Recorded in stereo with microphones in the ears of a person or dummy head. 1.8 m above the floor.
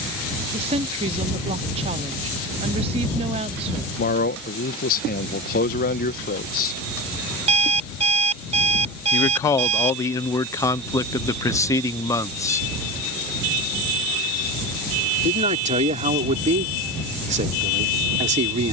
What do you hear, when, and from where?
0.5 s a woman speaking: 35° right (ahead or behind)
4.0 s a man speaking: 50° left (ahead or behind)
7.5 s an alarm clock: 35° right (ahead or behind)
9.1 s a man speaking: 20° left (ahead or behind)
15.2 s a man speaking: 35° right (ahead or behind)